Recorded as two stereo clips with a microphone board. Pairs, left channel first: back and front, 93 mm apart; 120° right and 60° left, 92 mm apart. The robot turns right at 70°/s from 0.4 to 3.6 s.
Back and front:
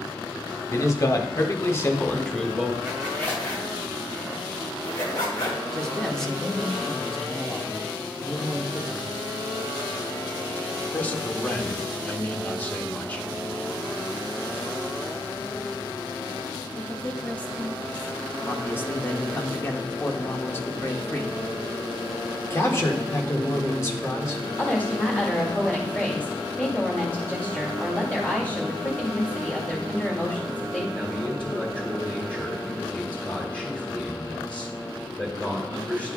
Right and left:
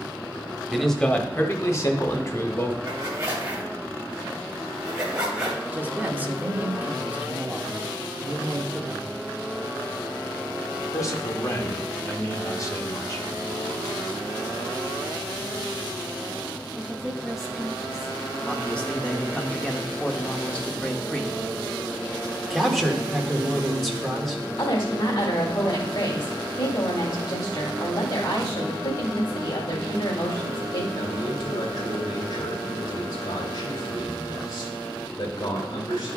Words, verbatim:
It is God, perfectly simple and true, both. Christopher Wren, I need not say much. Obviously, they would come together before the novels to break free. Captured, echoed Morgan in surprise. Others do not utter a poetic phrase, make a romantic gesture, or let their eyes show the quick intensity of their tender emotions. They know the intellectual nature indicates God chiefly in us, that God understands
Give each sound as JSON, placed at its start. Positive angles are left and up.
{"t": 0.7, "sound": "a man speaking", "azimuth_deg": 145, "distance_m": 0.9}
{"t": 2.9, "sound": "a zipper", "azimuth_deg": 85, "distance_m": 2.5}
{"t": 5.7, "sound": "a man speaking", "azimuth_deg": 100, "distance_m": 0.8}
{"t": 10.8, "sound": "a man speaking", "azimuth_deg": -120, "distance_m": 0.9}
{"t": 16.8, "sound": "a woman speaking", "azimuth_deg": 135, "distance_m": 0.8}
{"t": 18.5, "sound": "a man speaking", "azimuth_deg": -175, "distance_m": 0.9}
{"t": 22.5, "sound": "a man speaking", "azimuth_deg": 155, "distance_m": 1.3}
{"t": 24.6, "sound": "a woman speaking", "azimuth_deg": -105, "distance_m": 1.9}
{"t": 30.9, "sound": "a man speaking", "azimuth_deg": -105, "distance_m": 2.0}